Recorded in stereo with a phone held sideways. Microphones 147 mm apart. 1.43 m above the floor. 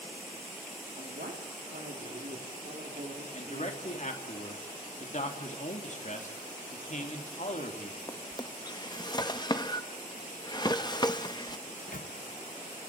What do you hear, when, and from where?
1.0 s a woman speaking: 80° right, 3 m; by 4.2 s 55° right (ahead or behind), 4.5 m
3.3 s a man speaking: 55° left (ahead or behind), 2.5 m
8.1 s a drawer: 30° left (ahead or behind), 0.9 m
11.7 s a microwave: 65° left (ahead or behind), 1.1 m